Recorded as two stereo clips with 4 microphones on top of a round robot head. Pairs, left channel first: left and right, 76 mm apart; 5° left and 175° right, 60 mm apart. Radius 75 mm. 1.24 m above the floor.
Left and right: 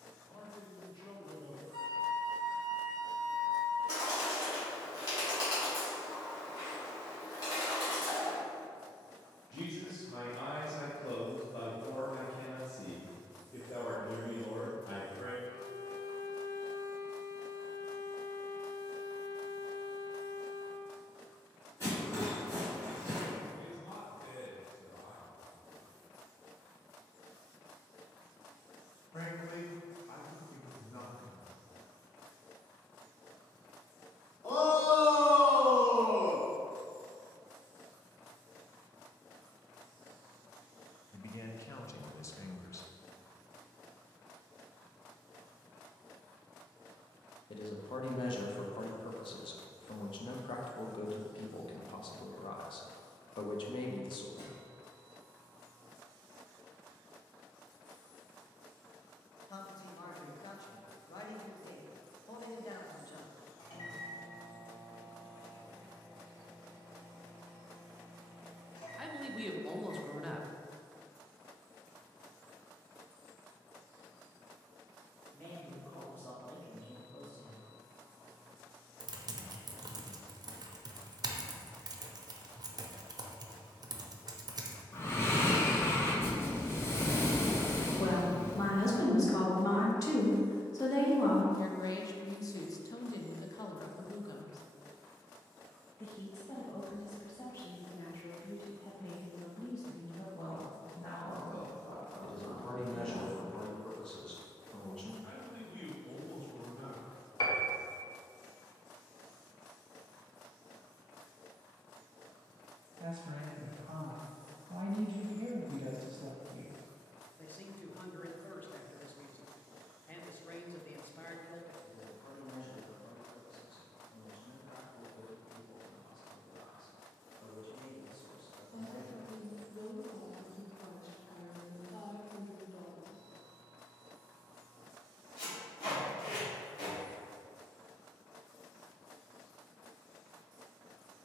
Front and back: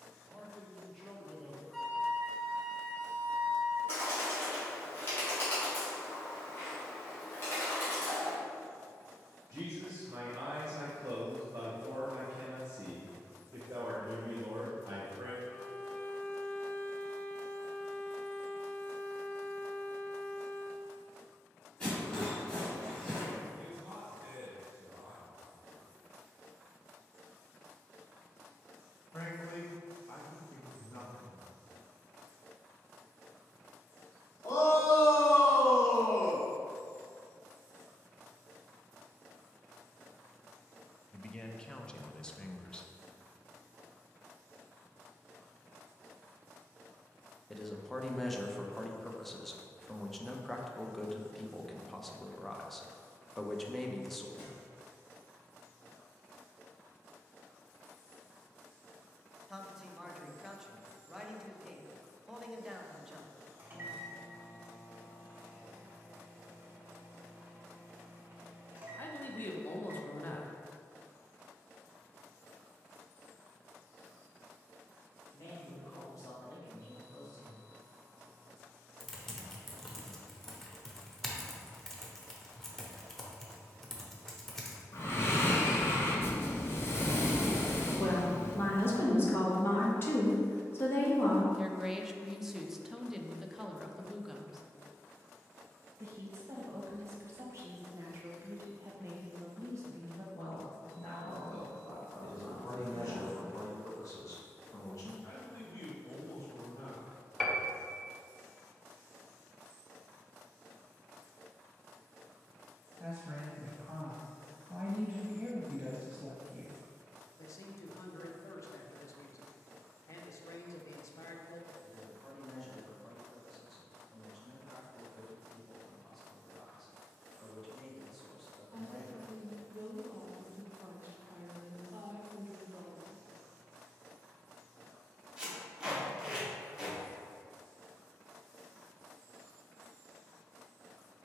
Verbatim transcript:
Jesus, my eyes I close, but more I cannot see. If thou art near me, Lord, I pray. Frankly, I can think of nothing. Counting with his fingers. It is a party measure for party purposes, from which no practical good to the people can possibly arise, but which may be the soul. Tom can see Marjorie crouching, riding through the gate, holding it down for John. I believe we have almost grown up. So there you are. Your grayish-green suits toned in with the color of the blue gums. The heat spell over his perceptions of natural beauty had made him amusing but well, not well. It is a party measure for party purposes. From which I believe you almost grown up. That's right, Tom. Why need you here if you guys just left you? They seem to hunger and thirst after this music. And the strains of the inspired folk. It is a party measure for party purposes, in which no practical good people can possibly rise, or which may be the source of the life.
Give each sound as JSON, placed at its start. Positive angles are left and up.
{"t": 0.3, "sound": "a man speaking", "azimuth_deg": 95, "distance_m": 1.7}
{"t": 1.7, "sound": "a flute", "azimuth_deg": 90, "distance_m": 1.6}
{"t": 3.9, "sound": "a bird", "azimuth_deg": 55, "distance_m": 1.9}
{"t": 9.5, "sound": "a man speaking", "azimuth_deg": 145, "distance_m": 0.8}
{"t": 15.4, "sound": "a violin", "azimuth_deg": 60, "distance_m": 0.7}
{"t": 21.8, "sound": "a rattle", "azimuth_deg": 65, "distance_m": 1.2}
{"t": 23.5, "sound": "a man speaking", "azimuth_deg": 135, "distance_m": 1.5}
{"t": 29.1, "sound": "a man speaking", "azimuth_deg": 50, "distance_m": 1.1}
{"t": 34.4, "sound": "a shout", "azimuth_deg": 35, "distance_m": 1.4}
{"t": 41.1, "sound": "a man speaking", "azimuth_deg": 75, "distance_m": 0.6}
{"t": 47.5, "sound": "a man speaking", "azimuth_deg": 90, "distance_m": 0.6}
{"t": 54.4, "sound": "a thud", "azimuth_deg": 65, "distance_m": 1.8}
{"t": 59.5, "sound": "a man speaking", "azimuth_deg": 105, "distance_m": 0.8}
{"t": 63.6, "sound": "a microwave", "azimuth_deg": 130, "distance_m": 0.8}
{"t": 69.0, "sound": "a man speaking", "azimuth_deg": -10, "distance_m": 0.6}
{"t": 75.3, "sound": "a man speaking", "azimuth_deg": 30, "distance_m": 2.0}
{"t": 79.0, "sound": "typing on a keyboard", "azimuth_deg": -80, "distance_m": 0.6}
{"t": 84.9, "sound": "breathing", "azimuth_deg": 40, "distance_m": 1.1}
{"t": 88.0, "sound": "a woman speaking", "azimuth_deg": 55, "distance_m": 1.3}
{"t": 91.6, "sound": "a woman speaking", "azimuth_deg": 105, "distance_m": 0.6}
{"t": 96.0, "sound": "a woman speaking", "azimuth_deg": 150, "distance_m": 0.9}
{"t": 100.3, "sound": "a woman speaking", "azimuth_deg": 55, "distance_m": 1.3}
{"t": 102.2, "sound": "a man speaking", "azimuth_deg": 15, "distance_m": 1.9}
{"t": 105.2, "sound": "a man speaking", "azimuth_deg": 35, "distance_m": 1.6}
{"t": 107.4, "sound": "a piano", "azimuth_deg": 90, "distance_m": 0.8}
{"t": 113.0, "sound": "a woman speaking", "azimuth_deg": -105, "distance_m": 0.7}
{"t": 117.4, "sound": "a man speaking", "azimuth_deg": 25, "distance_m": 0.7}
{"t": 121.8, "sound": "a man speaking", "azimuth_deg": 95, "distance_m": 1.0}
{"t": 128.7, "sound": "a woman speaking", "azimuth_deg": 135, "distance_m": 0.9}
{"t": 135.4, "sound": "tape being pulled", "azimuth_deg": 110, "distance_m": 1.3}